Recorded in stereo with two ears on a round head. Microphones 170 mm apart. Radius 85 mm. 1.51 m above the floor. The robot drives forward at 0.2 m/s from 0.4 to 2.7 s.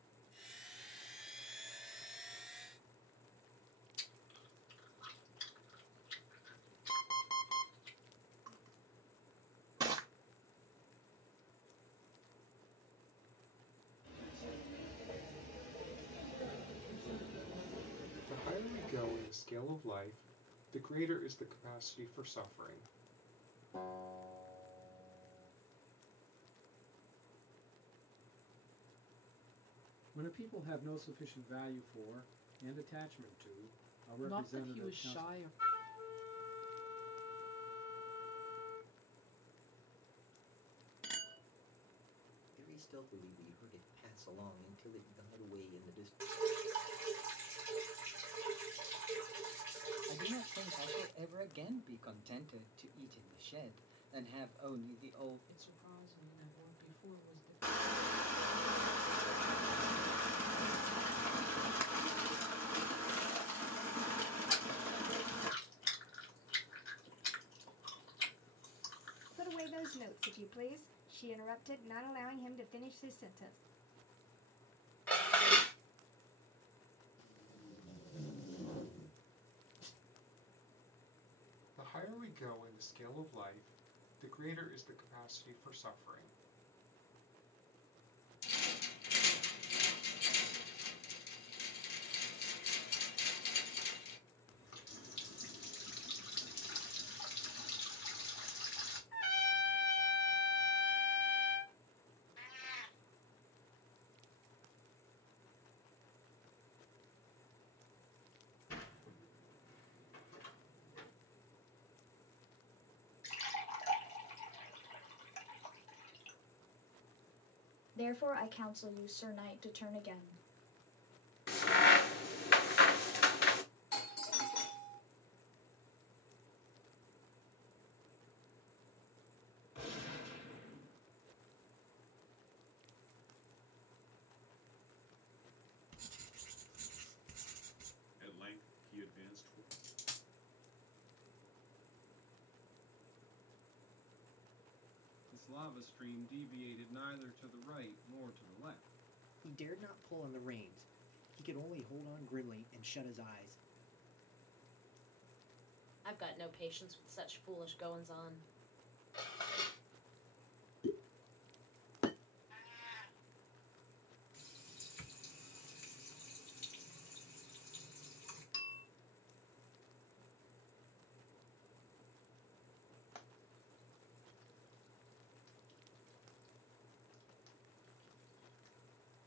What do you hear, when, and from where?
4.0 s chewing: 55° left (ahead or behind), 4 m
6.9 s an alarm clock: 20° left (ahead or behind), 0.9 m
8.5 s crushing: 20° right (ahead or behind), 0.8 m
14.0 s footsteps: 50° left (ahead or behind), 2.5 m; by 19.3 s centre (ahead or behind), 1.8 m
18.3 s a man speaking: 35° left (ahead or behind), 4 m
23.7 s a guitar: 30° left (ahead or behind), 2.0 m
30.1 s a man speaking: 35° left (ahead or behind), 3 m
34.2 s a woman speaking: 30° left (ahead or behind), 0.9 m
35.6 s a flute: 60° left (ahead or behind), 1.6 m
41.0 s a clink: 5° left (ahead or behind), 1.1 m
42.6 s a man speaking: 75° left (ahead or behind), 1.6 m
46.2 s dripping: 15° right (ahead or behind), 1.2 m
50.1 s a man speaking: 30° right (ahead or behind), 0.9 m
55.5 s a woman speaking: 50° left (ahead or behind), 3 m
57.6 s crushing: 15° left (ahead or behind), 1.1 m
64.5 s chewing: 80° left, 2.5 m
69.4 s a woman speaking: 25° left (ahead or behind), 0.9 m
75.1 s dishes clattering: 5° left (ahead or behind), 0.9 m
77.2 s tape being pulled: 40° left (ahead or behind), 3.5 m
81.8 s a man speaking: 50° left (ahead or behind), 4 m
88.4 s a rattle: 55° left (ahead or behind), 0.6 m
94.5 s a running tap: 60° left (ahead or behind), 1.5 m
99.1 s a trumpet: 65° left (ahead or behind), 2.5 m
102.4 s a cat meowing: 25° left (ahead or behind), 1.7 m
108.7 s a sliding door: 45° left (ahead or behind), 3.5 m
113.2 s a splash: 35° left (ahead or behind), 1.2 m
118.0 s a woman speaking: 55° left (ahead or behind), 1.6 m
121.5 s a crack: 55° left (ahead or behind), 0.8 m
123.9 s a doorbell: 55° left (ahead or behind), 1.1 m
129.8 s a gunshot: 35° left (ahead or behind), 1.6 m
135.9 s writing: 45° right (ahead or behind), 0.7 m
138.2 s a man speaking: 65° left (ahead or behind), 4 m
139.7 s a dropped coin: 60° left (ahead or behind), 2 m
145.3 s a man speaking: 70° left (ahead or behind), 3 m
149.4 s a man speaking: 40° left (ahead or behind), 0.6 m
156.0 s a woman speaking: 5° left (ahead or behind), 1.4 m
159.1 s dishes clattering: 20° left (ahead or behind), 0.6 m
160.8 s a pop: 55° left (ahead or behind), 0.9 m
162.5 s a cat meowing: 40° left (ahead or behind), 1.9 m
164.3 s a running tap: 60° left (ahead or behind), 4 m
168.5 s a bell: 25° left (ahead or behind), 0.8 m
173.2 s frying: 35° left (ahead or behind), 1.3 m